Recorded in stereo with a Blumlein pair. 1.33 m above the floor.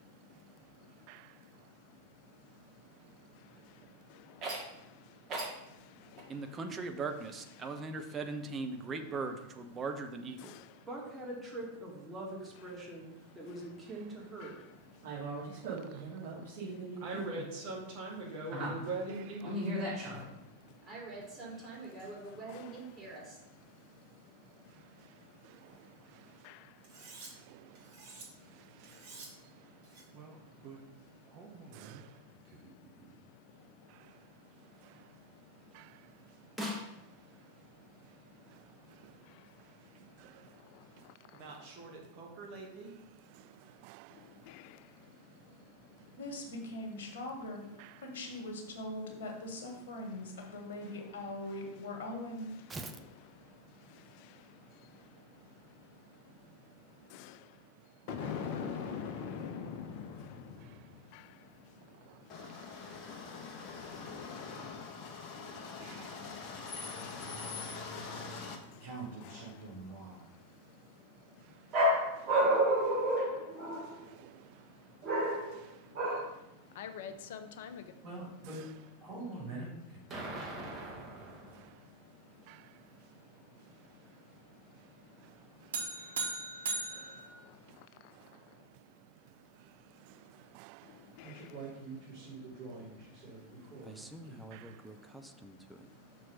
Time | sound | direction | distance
4.4 | a rattle | 35° right | 1.9 m
6.3 | a man speaking | 25° right | 0.8 m
10.9 | a woman speaking | 15° right | 2 m
15.0 | a woman speaking | 60° right | 3 m
17.0 | a woman speaking | 50° right | 2.5 m
18.5 | a man speaking | 30° right | 4.5 m
20.8 | a woman speaking | 25° right | 3 m
26.8 | cutlery clinking | 45° right | 2 m
30.1 | a man speaking | 40° right | 0.9 m
36.6 | a snare drum | 5° right | 1.3 m
41.3 | a man speaking | 40° right | 1.7 m
46.2 | a woman speaking | 60° left | 1.6 m
52.7 | tearing paper | 15° right | 0.5 m
58.1 | an explosion | 45° left | 0.8 m
62.3 | a squeak | 30° left | 1.0 m
68.7 | a man speaking | 60° right | 3 m
71.7 | a dog barking | 40° right | 2.5 m
76.7 | a woman speaking | 55° left | 0.7 m
78.0 | a man speaking | 25° right | 4 m
80.1 | an explosion | 25° right | 1.8 m
85.7 | a buzzer | 65° right | 1.0 m
91.2 | a man speaking | 45° right | 3 m
93.8 | a man speaking | 5° right | 0.6 m